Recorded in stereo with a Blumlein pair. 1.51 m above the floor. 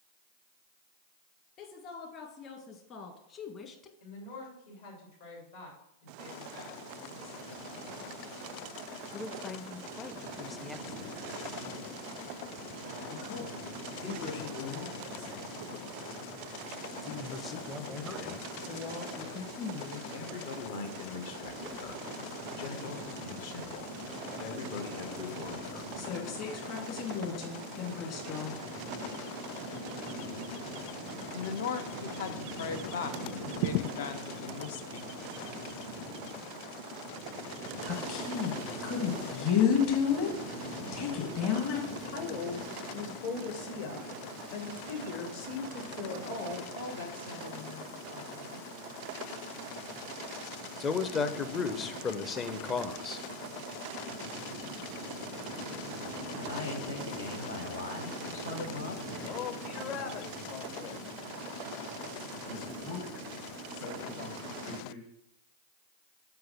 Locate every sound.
1.6 s a woman speaking: 35° left, 2.5 m; by 3.9 s 20° left, 1.1 m
4.0 s a woman speaking: 60° left, 3 m
9.1 s a woman speaking: 10° left, 0.5 m
13.1 s a man speaking: 45° left, 3 m
17.0 s a man speaking: 20° left, 0.8 m
18.7 s a woman speaking: 30° left, 1.8 m
20.1 s a man speaking: 55° left, 1.3 m
26.0 s a woman speaking: 40° left, 2.5 m
31.3 s a woman speaking: 60° left, 0.7 m
37.9 s a woman speaking: 45° left, 2 m
41.9 s a woman speaking: 55° left, 1.8 m
46.8 s a woman speaking: 70° left, 1.0 m
50.8 s a man speaking: 25° left, 0.7 m
56.4 s a man speaking: 70° left, 0.7 m
59.2 s a man speaking: 40° left, 1.0 m
62.5 s a man speaking: 55° left, 3.5 m